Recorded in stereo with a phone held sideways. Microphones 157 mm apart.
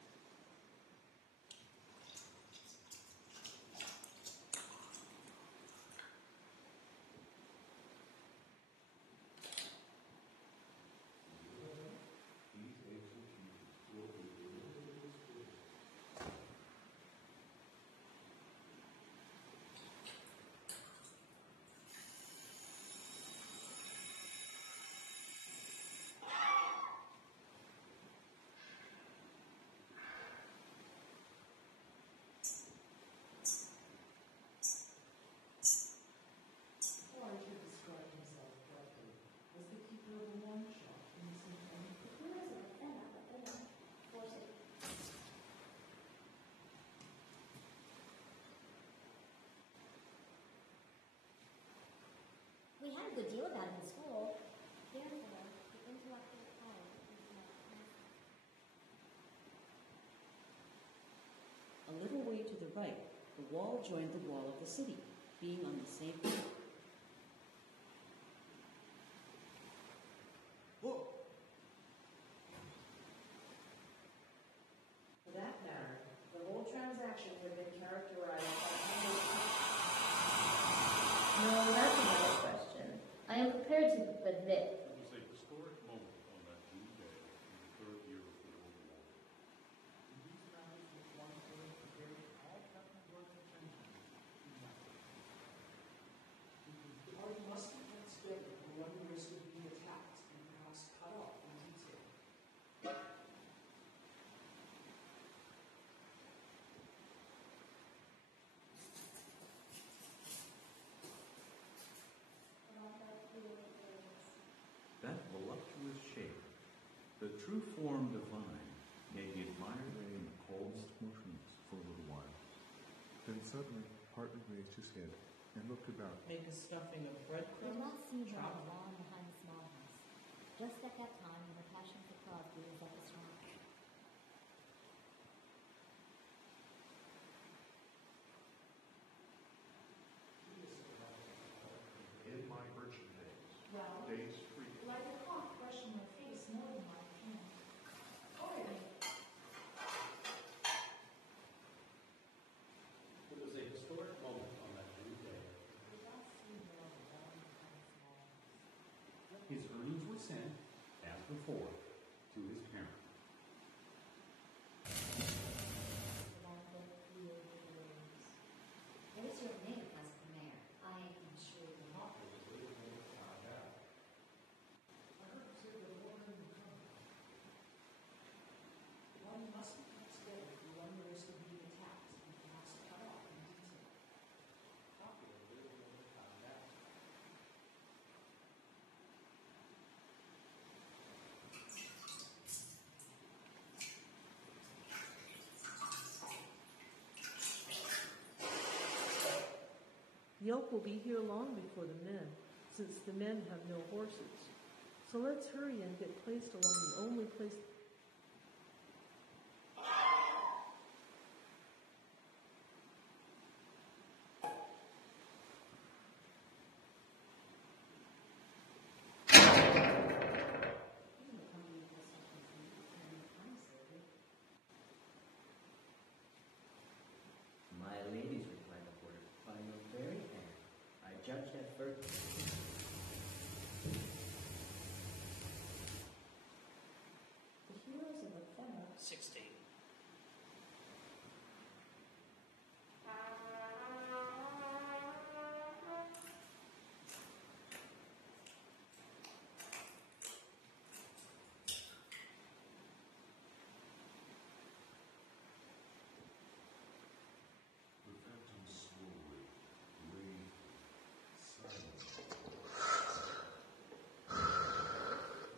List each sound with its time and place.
1.5 s a splash: 35° right (ahead or behind), 1.2 m
3.5 s chewing: 60° right (ahead or behind), 1.0 m
9.4 s a camera shutter: 55° left (ahead or behind), 1.0 m
11.2 s a man speaking: 50° left (ahead or behind), 2.5 m
16.2 s a gunshot: 20° right (ahead or behind), 0.6 m
19.8 s chewing: 55° left (ahead or behind), 2.5 m
21.9 s an alarm clock: 40° right (ahead or behind), 0.8 m
26.2 s a scream: 50° right (ahead or behind), 0.9 m
28.6 s breathing: 25° right (ahead or behind), 1.0 m
32.4 s hammering: 75° left (ahead or behind), 2.5 m
37.0 s a woman speaking: 75° left (ahead or behind), 2 m
42.0 s a woman speaking: 65° left (ahead or behind), 3 m
43.5 s a clap: 70° left (ahead or behind), 4 m
44.8 s tearing paper: 5° left (ahead or behind), 0.6 m
46.6 s a zipper: 20° left (ahead or behind), 1.2 m
52.8 s a woman speaking: 30° left (ahead or behind), 0.9 m
54.9 s a woman speaking: 40° left (ahead or behind), 1.1 m
61.9 s a woman speaking: 40° right (ahead or behind), 0.7 m
66.2 s a snare drum: 65° left (ahead or behind), 3.5 m
70.8 s a shout: 15° left (ahead or behind), 0.6 m
72.3 s a microwave: 60° left (ahead or behind), 2.5 m
75.2 s a woman speaking: 40° left (ahead or behind), 2.5 m
78.4 s a hair dryer: 50° left (ahead or behind), 3 m
81.4 s a woman speaking: 5° right (ahead or behind), 1.4 m
84.8 s a man speaking: 5° left (ahead or behind), 1.2 m
90.1 s a man speaking: 10° left (ahead or behind), 1.5 m
97.1 s a woman speaking: 70° left (ahead or behind), 3 m
102.8 s a snare drum: 70° left (ahead or behind), 3.5 m
108.8 s running footsteps: 5° right (ahead or behind), 0.9 m; by 112.5 s 75° left (ahead or behind), 3 m
112.7 s a woman speaking: 65° left (ahead or behind), 2.5 m
115.0 s a man speaking: 10° left (ahead or behind), 0.9 m
119.9 s a man speaking: 15° right (ahead or behind), 0.5 m
126.2 s a woman speaking: 55° left (ahead or behind), 0.9 m
127.6 s a woman speaking: 35° right (ahead or behind), 0.7 m
133.4 s writing: 55° left (ahead or behind), 1.6 m
140.4 s a man speaking: 70° left (ahead or behind), 2.5 m
142.2 s a man speaking: 10° right (ahead or behind), 0.9 m
143.7 s a woman speaking: 50° left (ahead or behind), 3 m
147.8 s dishes clattering: 5° left (ahead or behind), 1.6 m
153.3 s a man speaking: 30° left (ahead or behind), 2 m
155.8 s a woman speaking: 50° left (ahead or behind), 1.7 m
159.5 s a man speaking: 25° right (ahead or behind), 0.8 m
164.8 s a thud: 10° left (ahead or behind), 1.0 m
166.3 s a woman speaking: 30° right (ahead or behind), 0.7 m
169.1 s a woman speaking: 25° right (ahead or behind), 1.5 m
171.9 s a man speaking: 45° left (ahead or behind), 3 m
175.2 s a man speaking: 70° left (ahead or behind), 3 m
179.1 s a woman speaking: 35° left (ahead or behind), 1.2 m
184.9 s a man speaking: 70° left (ahead or behind), 1.1 m
191.5 s dripping: 55° left (ahead or behind), 2.0 m
198.4 s a gunshot: 55° left (ahead or behind), 2 m
200.4 s a woman speaking: 10° right (ahead or behind), 0.6 m
206.6 s a bell: 20° right (ahead or behind), 0.5 m
209.8 s a scream: 45° right (ahead or behind), 1.0 m
214.4 s a pop: 45° left (ahead or behind), 1.1 m
219.3 s a door slam: 85° left, 0.5 m
221.2 s a woman speaking: 45° left (ahead or behind), 3 m
227.7 s a man speaking: 10° left (ahead or behind), 1.2 m
232.0 s a thud: 65° left (ahead or behind), 1.2 m
237.7 s a woman speaking: 30° right (ahead or behind), 1.0 m
239.0 s a man speaking: 50° left (ahead or behind), 0.7 m
243.0 s a trumpet: 40° right (ahead or behind), 1.3 m
246.1 s a crack: 10° right (ahead or behind), 2 m
251.2 s a crack: 90° left, 3.5 m
258.0 s a man speaking: 25° right (ahead or behind), 1.9 m
261.6 s breathing: 25° right (ahead or behind), 0.6 m